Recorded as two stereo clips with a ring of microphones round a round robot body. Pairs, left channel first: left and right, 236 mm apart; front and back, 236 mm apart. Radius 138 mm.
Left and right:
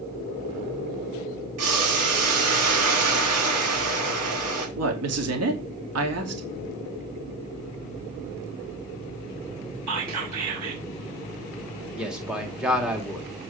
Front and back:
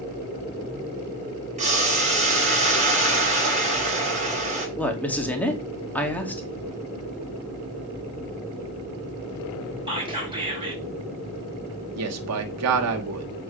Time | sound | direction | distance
1.6 | boiling | 120° right | 7 m
4.8 | a woman speaking | 85° right | 2.5 m
9.9 | whispering | 110° right | 7 m
12.0 | a man speaking | 175° right | 2 m